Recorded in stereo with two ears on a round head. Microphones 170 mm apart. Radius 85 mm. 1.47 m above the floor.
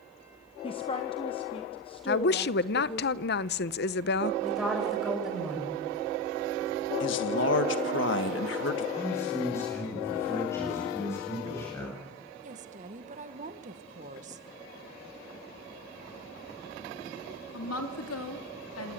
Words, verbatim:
He sprang to his feet. I wish you would not talk nonsense, Isabel. We thought of the Golden One. His large pride and hurt. Yes, Daddy, but I won't, of course. A month ago, and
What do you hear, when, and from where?
0.6 s a woman speaking: 30° left (ahead or behind), 1.1 m
2.1 s a woman speaking: 60° left (ahead or behind), 0.8 m
4.4 s a woman speaking: 5° right (ahead or behind), 8 m
7.0 s a man speaking: 70° left (ahead or behind), 1.7 m
9.0 s a man speaking: 15° left (ahead or behind), 9.5 m
12.4 s a woman speaking: 40° right (ahead or behind), 1.5 m
17.5 s a woman speaking: 85° left, 3 m